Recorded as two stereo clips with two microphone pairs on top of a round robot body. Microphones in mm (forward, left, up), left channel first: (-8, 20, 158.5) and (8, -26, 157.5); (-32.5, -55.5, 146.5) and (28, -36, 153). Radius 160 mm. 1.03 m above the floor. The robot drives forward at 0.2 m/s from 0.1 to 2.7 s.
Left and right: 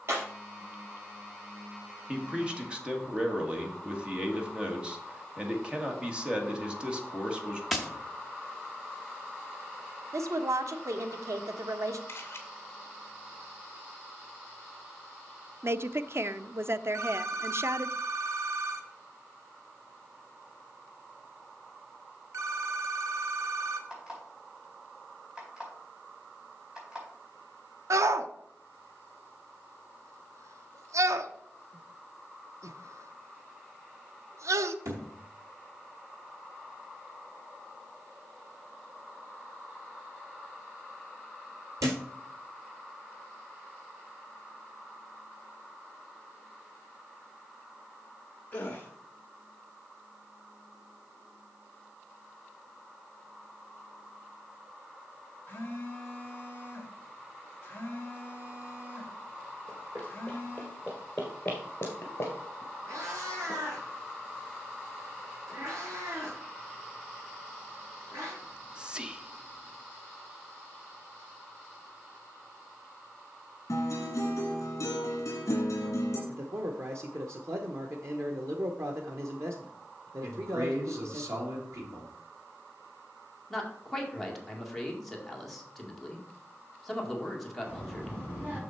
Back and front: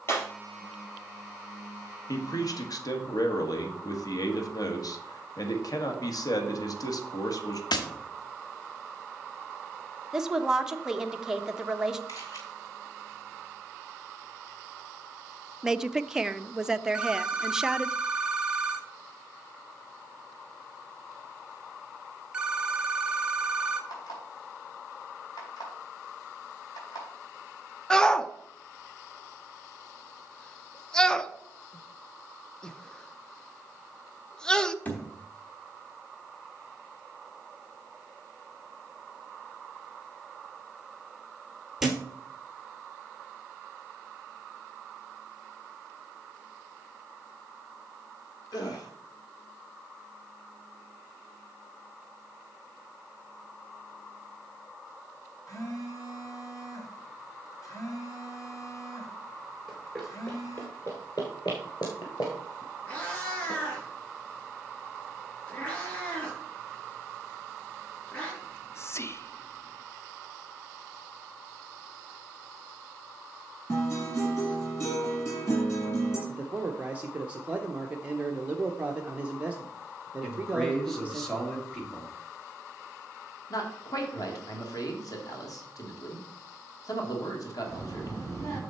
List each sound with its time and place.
0.1 s breaking glass: 110° right, 3.5 m
2.1 s a man speaking: 140° right, 1.5 m
7.7 s tapping: 160° right, 0.9 m
10.1 s a woman speaking: 65° right, 1.0 m
12.1 s a camera shutter: 150° left, 0.5 m
15.6 s a woman speaking: 70° right, 0.6 m
16.9 s a phone ringing: 60° right, 1.0 m
23.9 s an alarm clock: 150° right, 4.5 m
27.9 s a shout: 85° right, 0.6 m
34.9 s a thud: 95° right, 0.9 m
41.8 s a thud: 60° right, 1.6 m
48.5 s a gasp: 170° left, 1.0 m
55.5 s a phone buzzing: 170° left, 2.5 m
59.7 s running footsteps: 60° right, 1.3 m; by 63.6 s 150° left, 2 m
62.9 s a cat meowing: 95° right, 3.5 m
68.4 s whispering: 135° right, 0.8 m
73.7 s a guitar: 130° left, 1.2 m
76.3 s a man speaking: 55° right, 0.9 m
80.2 s a man speaking: 80° right, 2 m
83.5 s a man speaking: 165° right, 2 m
87.7 s a child speaking: 120° right, 5 m